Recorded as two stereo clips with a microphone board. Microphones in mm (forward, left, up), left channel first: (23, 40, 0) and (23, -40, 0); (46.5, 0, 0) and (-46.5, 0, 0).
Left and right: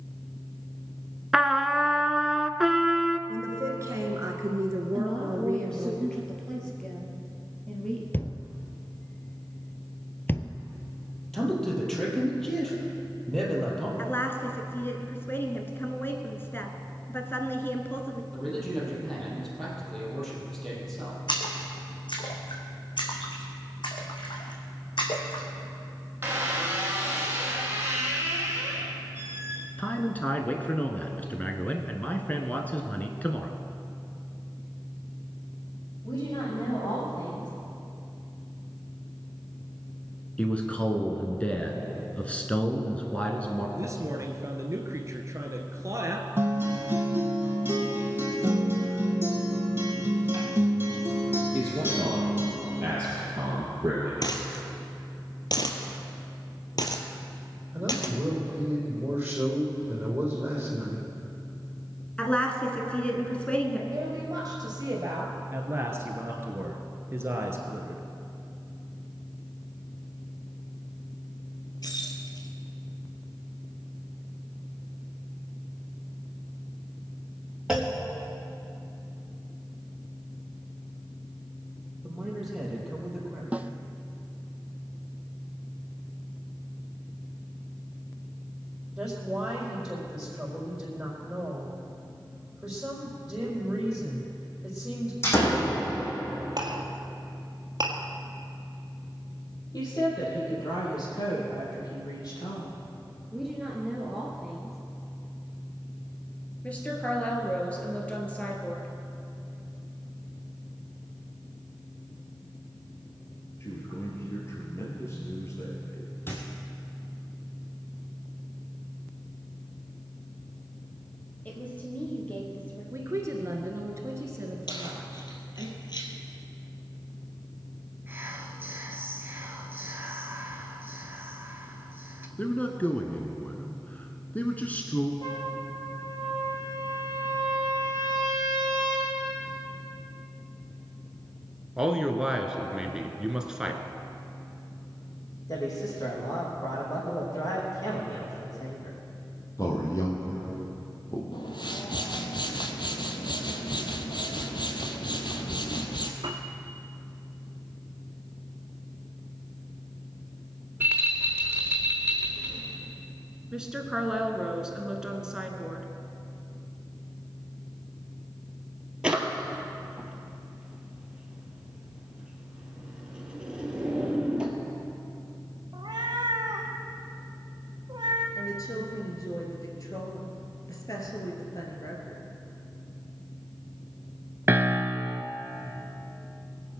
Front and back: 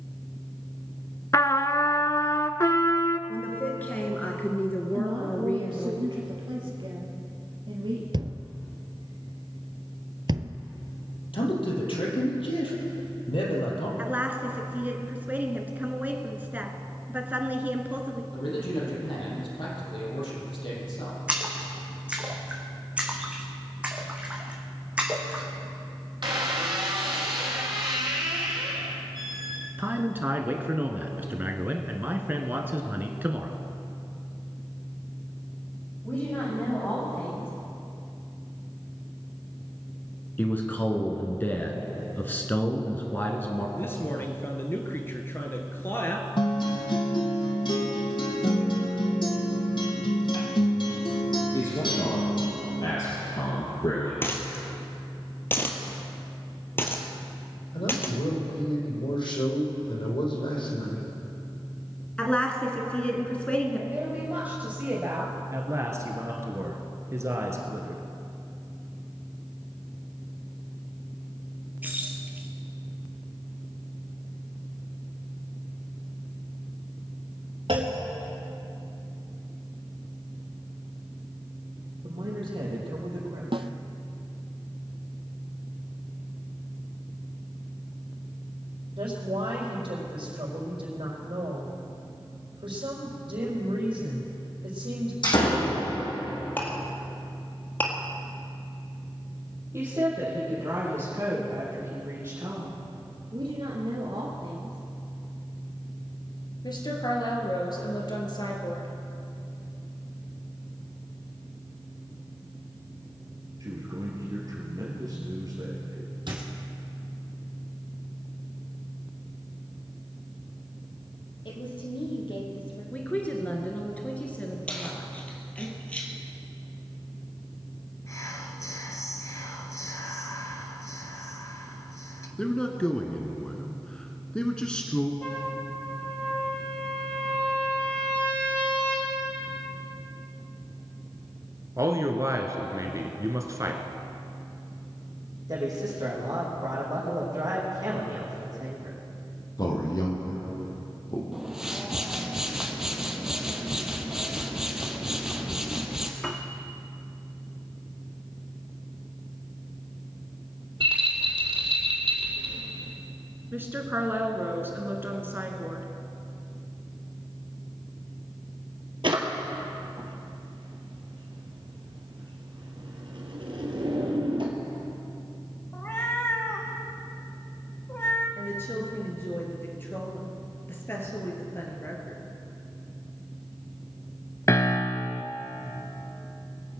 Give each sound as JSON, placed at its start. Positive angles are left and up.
{"t": 1.3, "sound": "a trumpet", "azimuth_deg": -10, "distance_m": 0.5}
{"t": 3.3, "sound": "a woman speaking", "azimuth_deg": -65, "distance_m": 1.9}
{"t": 4.9, "sound": "a woman speaking", "azimuth_deg": 170, "distance_m": 2.5}
{"t": 8.1, "sound": "a thud", "azimuth_deg": 150, "distance_m": 0.6}
{"t": 11.3, "sound": "a man speaking", "azimuth_deg": 5, "distance_m": 3.5}
{"t": 14.0, "sound": "a woman speaking", "azimuth_deg": 125, "distance_m": 1.4}
{"t": 18.3, "sound": "a man speaking", "azimuth_deg": 5, "distance_m": 4.5}
{"t": 21.3, "sound": "a splash", "azimuth_deg": 100, "distance_m": 2.0}
{"t": 26.2, "sound": "a squeak", "azimuth_deg": -150, "distance_m": 3.0}
{"t": 29.8, "sound": "a man speaking", "azimuth_deg": 135, "distance_m": 1.2}
{"t": 36.0, "sound": "a woman speaking", "azimuth_deg": 65, "distance_m": 6.5}
{"t": 40.4, "sound": "a man speaking", "azimuth_deg": 40, "distance_m": 1.7}
{"t": 43.8, "sound": "a man speaking", "azimuth_deg": -55, "distance_m": 1.7}
{"t": 46.4, "sound": "a guitar", "azimuth_deg": -30, "distance_m": 2.0}
{"t": 51.5, "sound": "a man speaking", "azimuth_deg": -30, "distance_m": 2.5}
{"t": 54.2, "sound": "a dropped coin", "azimuth_deg": 65, "distance_m": 1.4}
{"t": 57.7, "sound": "a man speaking", "azimuth_deg": -20, "distance_m": 4.5}
{"t": 62.2, "sound": "a woman speaking", "azimuth_deg": 50, "distance_m": 1.4}
{"t": 63.9, "sound": "a woman speaking", "azimuth_deg": -115, "distance_m": 2.5}
{"t": 65.5, "sound": "a man speaking", "azimuth_deg": -135, "distance_m": 1.8}
{"t": 71.8, "sound": "keys jangling", "azimuth_deg": 110, "distance_m": 1.6}
{"t": 77.7, "sound": "a clunk", "azimuth_deg": -170, "distance_m": 4.0}
{"t": 82.0, "sound": "a man speaking", "azimuth_deg": -175, "distance_m": 4.0}
{"t": 83.5, "sound": "a snare drum", "azimuth_deg": -160, "distance_m": 0.6}
{"t": 89.0, "sound": "a woman speaking", "azimuth_deg": -170, "distance_m": 4.5}
{"t": 95.2, "sound": "a door slam", "azimuth_deg": 35, "distance_m": 5.5}
{"t": 96.6, "sound": "a clink", "azimuth_deg": -65, "distance_m": 1.9}
{"t": 99.7, "sound": "a woman speaking", "azimuth_deg": 120, "distance_m": 5.0}
{"t": 103.3, "sound": "a woman speaking", "azimuth_deg": 180, "distance_m": 1.8}
{"t": 106.6, "sound": "a woman speaking", "azimuth_deg": 20, "distance_m": 2.5}
{"t": 113.6, "sound": "a man speaking", "azimuth_deg": 140, "distance_m": 3.0}
{"t": 116.3, "sound": "a squeak", "azimuth_deg": 150, "distance_m": 3.0}
{"t": 121.5, "sound": "a woman speaking", "azimuth_deg": 20, "distance_m": 3.5}
{"t": 122.9, "sound": "a woman speaking", "azimuth_deg": -65, "distance_m": 1.8}
{"t": 124.7, "sound": "keys jangling", "azimuth_deg": 75, "distance_m": 2.0}
{"t": 128.1, "sound": "whispering", "azimuth_deg": -40, "distance_m": 1.6}
{"t": 132.4, "sound": "a man speaking", "azimuth_deg": 65, "distance_m": 1.1}
{"t": 135.2, "sound": "a trumpet", "azimuth_deg": 65, "distance_m": 3.5}
{"t": 141.8, "sound": "a man speaking", "azimuth_deg": -165, "distance_m": 1.3}
{"t": 145.5, "sound": "a man speaking", "azimuth_deg": 130, "distance_m": 5.5}
{"t": 149.6, "sound": "a man speaking", "azimuth_deg": 45, "distance_m": 3.0}
{"t": 151.3, "sound": "a whoosh", "azimuth_deg": 95, "distance_m": 1.3}
{"t": 156.2, "sound": "a piano", "azimuth_deg": -85, "distance_m": 1.8}
{"t": 160.8, "sound": "a rattle", "azimuth_deg": -160, "distance_m": 4.5}
{"t": 163.5, "sound": "a woman speaking", "azimuth_deg": -160, "distance_m": 1.6}
{"t": 169.0, "sound": "a drawer", "azimuth_deg": -165, "distance_m": 1.8}
{"t": 175.7, "sound": "a cat meowing", "azimuth_deg": -65, "distance_m": 1.9}
{"t": 178.4, "sound": "a woman speaking", "azimuth_deg": 60, "distance_m": 3.0}
{"t": 184.5, "sound": "a piano", "azimuth_deg": -45, "distance_m": 0.7}